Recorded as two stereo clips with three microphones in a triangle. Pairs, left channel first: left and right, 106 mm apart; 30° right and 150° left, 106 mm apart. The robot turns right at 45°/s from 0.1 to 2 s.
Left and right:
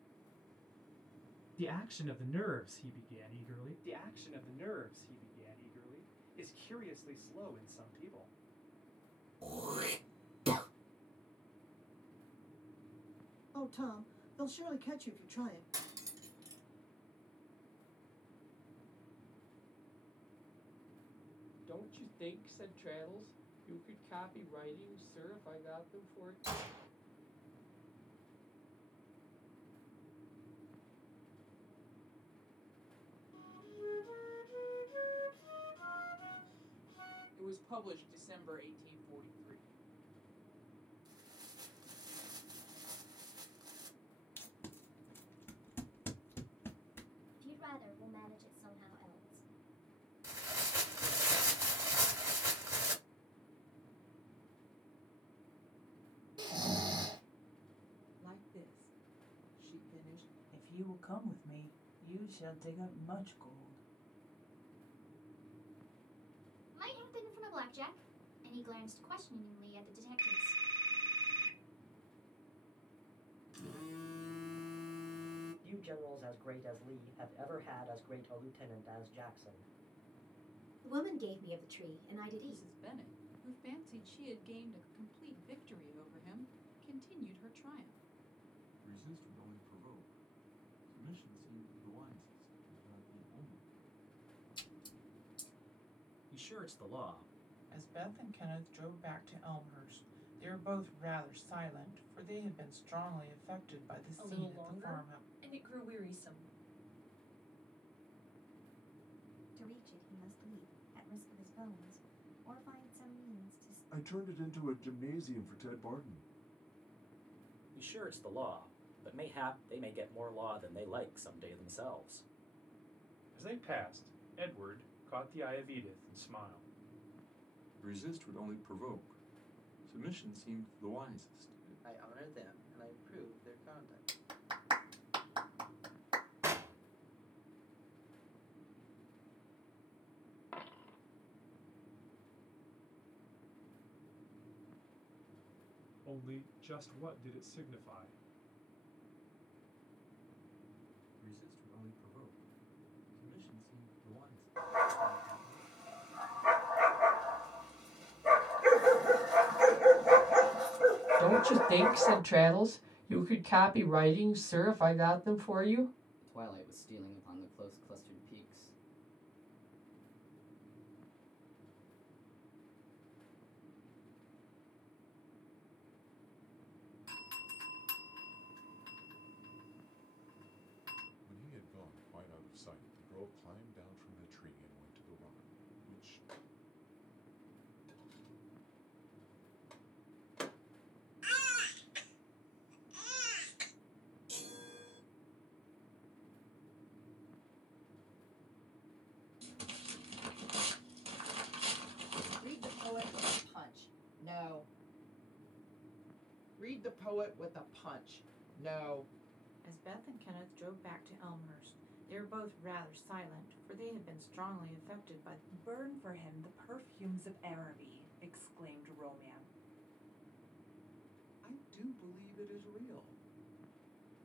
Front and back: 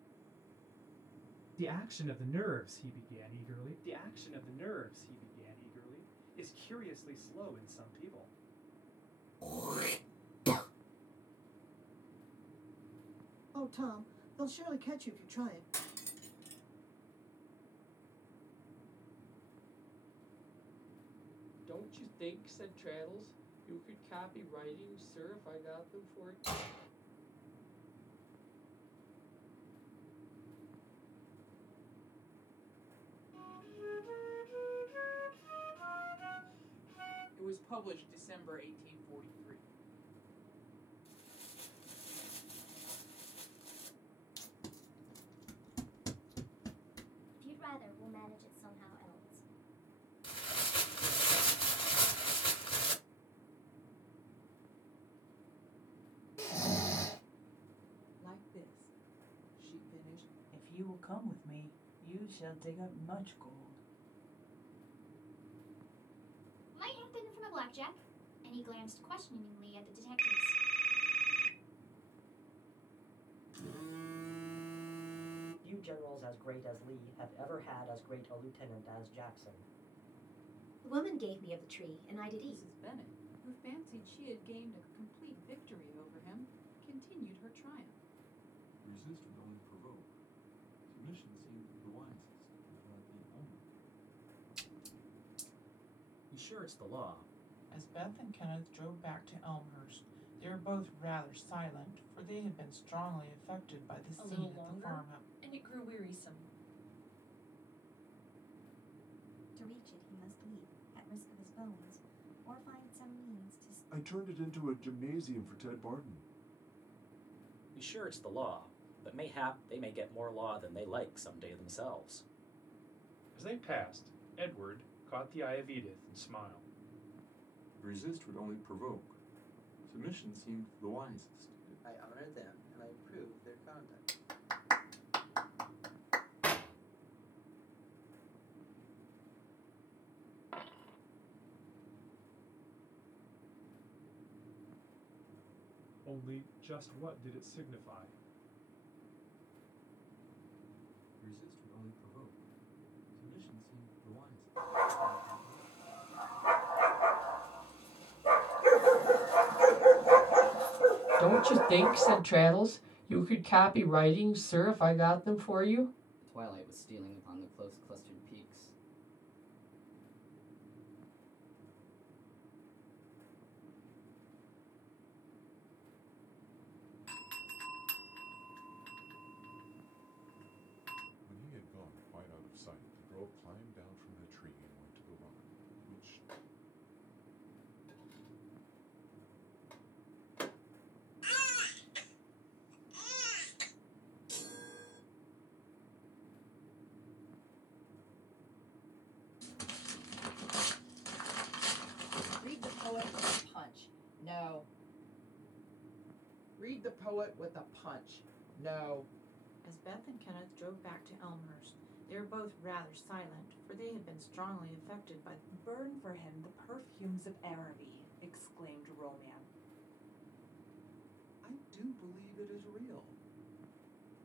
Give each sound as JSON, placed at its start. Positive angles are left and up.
{"t": 1.6, "sound": "a man speaking", "azimuth_deg": 145, "distance_m": 1.4}
{"t": 3.8, "sound": "a man speaking", "azimuth_deg": 30, "distance_m": 1.6}
{"t": 9.4, "sound": "throat clearing", "azimuth_deg": -65, "distance_m": 1.5}
{"t": 13.5, "sound": "a man speaking", "azimuth_deg": 125, "distance_m": 1.1}
{"t": 15.7, "sound": "cutlery clinking", "azimuth_deg": -75, "distance_m": 0.6}
{"t": 21.7, "sound": "a woman speaking", "azimuth_deg": 40, "distance_m": 0.9}
{"t": 26.4, "sound": "a gunshot", "azimuth_deg": -30, "distance_m": 1.9}
{"t": 33.3, "sound": "a flute", "azimuth_deg": 45, "distance_m": 1.0}
{"t": 37.4, "sound": "a woman speaking", "azimuth_deg": -85, "distance_m": 1.5}
{"t": 41.0, "sound": "tearing paper", "azimuth_deg": -40, "distance_m": 0.7}
{"t": 44.4, "sound": "tape being pulled", "azimuth_deg": 20, "distance_m": 0.8}
{"t": 47.3, "sound": "a woman speaking", "azimuth_deg": -90, "distance_m": 1.6}
{"t": 50.2, "sound": "tearing paper", "azimuth_deg": -35, "distance_m": 1.9}
{"t": 56.4, "sound": "snoring", "azimuth_deg": -85, "distance_m": 0.8}
{"t": 58.2, "sound": "a woman speaking", "azimuth_deg": -55, "distance_m": 1.0}
{"t": 60.5, "sound": "a woman speaking", "azimuth_deg": 40, "distance_m": 1.5}
{"t": 66.7, "sound": "a woman speaking", "azimuth_deg": -25, "distance_m": 2.0}
{"t": 70.2, "sound": "a phone ringing", "azimuth_deg": -115, "distance_m": 0.7}
{"t": 73.5, "sound": "a phone buzzing", "azimuth_deg": 175, "distance_m": 1.5}
{"t": 75.6, "sound": "a man speaking", "azimuth_deg": -15, "distance_m": 1.5}
{"t": 80.8, "sound": "a woman speaking", "azimuth_deg": -110, "distance_m": 1.2}
{"t": 82.5, "sound": "a woman speaking", "azimuth_deg": 5, "distance_m": 0.9}
{"t": 88.8, "sound": "a man speaking", "azimuth_deg": -60, "distance_m": 1.7}
{"t": 94.6, "sound": "a splash", "azimuth_deg": 70, "distance_m": 0.6}
{"t": 96.3, "sound": "a man speaking", "azimuth_deg": 175, "distance_m": 1.0}
{"t": 97.7, "sound": "a woman speaking", "azimuth_deg": -30, "distance_m": 2.0}
{"t": 104.2, "sound": "a woman speaking", "azimuth_deg": -30, "distance_m": 2.0}
{"t": 109.6, "sound": "a woman speaking", "azimuth_deg": -20, "distance_m": 2.0}
{"t": 113.9, "sound": "a man speaking", "azimuth_deg": 60, "distance_m": 1.4}
{"t": 117.8, "sound": "a man speaking", "azimuth_deg": -105, "distance_m": 0.9}
{"t": 123.3, "sound": "a man speaking", "azimuth_deg": -95, "distance_m": 1.3}
{"t": 127.8, "sound": "a man speaking", "azimuth_deg": -10, "distance_m": 0.9}
{"t": 131.8, "sound": "a man speaking", "azimuth_deg": -20, "distance_m": 1.1}
{"t": 134.1, "sound": "a clap", "azimuth_deg": -70, "distance_m": 1.8}
{"t": 136.4, "sound": "knocking", "azimuth_deg": -85, "distance_m": 0.6}
{"t": 140.5, "sound": "a dropped coin", "azimuth_deg": 30, "distance_m": 0.5}
{"t": 146.1, "sound": "a man speaking", "azimuth_deg": 180, "distance_m": 1.3}
{"t": 151.2, "sound": "a man speaking", "azimuth_deg": -30, "distance_m": 2.0}
{"t": 154.6, "sound": "a dog barking", "azimuth_deg": -10, "distance_m": 1.3}
{"t": 161.2, "sound": "a woman speaking", "azimuth_deg": -35, "distance_m": 2.0}
{"t": 166.2, "sound": "a man speaking", "azimuth_deg": 120, "distance_m": 1.1}
{"t": 177.1, "sound": "a doorbell", "azimuth_deg": -95, "distance_m": 1.8}
{"t": 181.3, "sound": "a man speaking", "azimuth_deg": 180, "distance_m": 0.9}
{"t": 186.3, "sound": "a microwave", "azimuth_deg": 15, "distance_m": 0.7}
{"t": 191.2, "sound": "a baby crying", "azimuth_deg": -15, "distance_m": 1.4}
{"t": 194.3, "sound": "a chime", "azimuth_deg": -80, "distance_m": 1.2}
{"t": 199.4, "sound": "tearing paper", "azimuth_deg": -90, "distance_m": 0.9}
{"t": 202.4, "sound": "a woman speaking", "azimuth_deg": -40, "distance_m": 2.0}
{"t": 206.6, "sound": "a woman speaking", "azimuth_deg": 170, "distance_m": 1.2}
{"t": 209.6, "sound": "a woman speaking", "azimuth_deg": -50, "distance_m": 0.9}
{"t": 215.5, "sound": "a woman speaking", "azimuth_deg": -40, "distance_m": 1.1}
{"t": 221.4, "sound": "a woman speaking", "azimuth_deg": 135, "distance_m": 0.9}